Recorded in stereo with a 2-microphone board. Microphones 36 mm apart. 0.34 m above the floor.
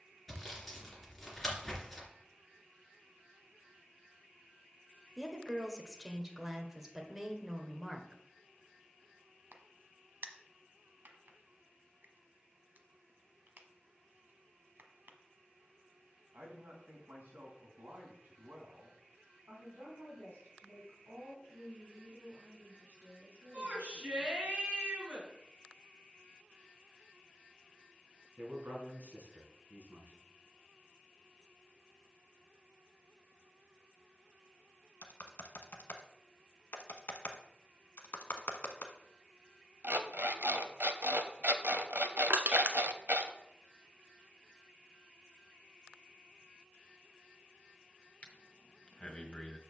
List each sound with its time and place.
0.3 s sawing: 5° left (ahead or behind), 2.5 m
5.2 s a woman speaking: 10° right (ahead or behind), 1.3 m
9.5 s a crack: 65° right (ahead or behind), 1.1 m
16.3 s a man speaking: 60° right (ahead or behind), 3 m
19.5 s a woman speaking: 70° right (ahead or behind), 2.5 m
23.5 s a shout: 35° right (ahead or behind), 4 m
28.4 s a man speaking: 50° right (ahead or behind), 3 m
35.0 s typing on a keyboard: 60° left (ahead or behind), 1.0 m
39.8 s an alarm clock: 65° right (ahead or behind), 0.7 m
42.3 s crushing: 75° right (ahead or behind), 0.9 m
48.2 s breathing: 35° left (ahead or behind), 1.5 m